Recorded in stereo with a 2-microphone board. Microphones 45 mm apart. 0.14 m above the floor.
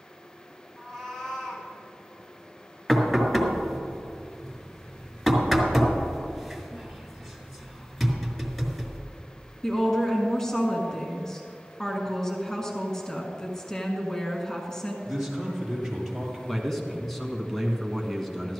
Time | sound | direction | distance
0.8 | a cat meowing | 10° left (ahead or behind) | 3 m
2.9 | knocking | centre (ahead or behind) | 2.0 m
9.6 | a woman speaking | 15° left (ahead or behind) | 1.5 m
15.1 | a man speaking | 5° right (ahead or behind) | 4.5 m
16.5 | a man speaking | 5° left (ahead or behind) | 1.5 m